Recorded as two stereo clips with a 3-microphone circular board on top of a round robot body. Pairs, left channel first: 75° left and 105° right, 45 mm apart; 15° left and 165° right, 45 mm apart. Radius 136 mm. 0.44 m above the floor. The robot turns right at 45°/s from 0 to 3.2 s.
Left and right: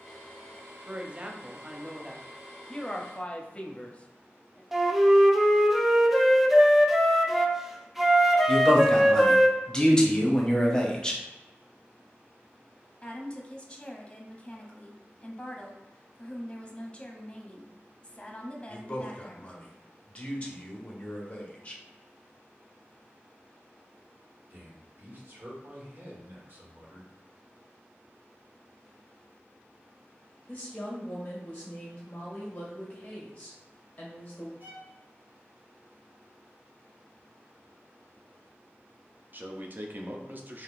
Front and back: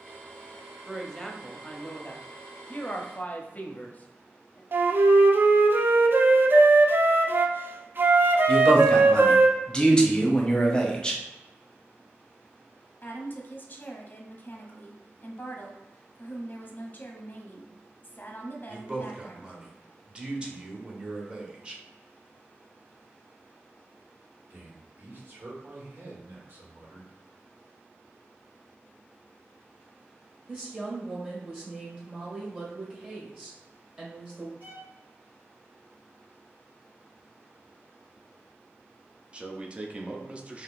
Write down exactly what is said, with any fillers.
For example, I know that here are five fingers. You both got money, due to you when you're of age. Adam took his chair again mechanically, and Bartle, for whom there was no chair remaining, sat on the bed. You both got money, due to you when you're of age. Damn beasts hurt my head next, I muttered. This young woman was named Molly Ludwig Hayes, and was the... Shall we take him up, Mister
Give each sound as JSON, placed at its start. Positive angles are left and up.
{"t": 0.9, "sound": "a man speaking", "azimuth_deg": -70, "distance_m": 0.9}
{"t": 4.7, "sound": "a flute", "azimuth_deg": 170, "distance_m": 0.6}
{"t": 8.5, "sound": "a man speaking", "azimuth_deg": 40, "distance_m": 1.2}
{"t": 13.0, "sound": "a woman speaking", "azimuth_deg": 15, "distance_m": 1.0}
{"t": 18.7, "sound": "a man speaking", "azimuth_deg": 130, "distance_m": 1.2}
{"t": 24.5, "sound": "a man speaking", "azimuth_deg": -135, "distance_m": 1.9}
{"t": 30.5, "sound": "a woman speaking", "azimuth_deg": 135, "distance_m": 1.8}
{"t": 34.6, "sound": "a violin", "azimuth_deg": -135, "distance_m": 2.0}
{"t": 39.3, "sound": "a man speaking", "azimuth_deg": -110, "distance_m": 0.9}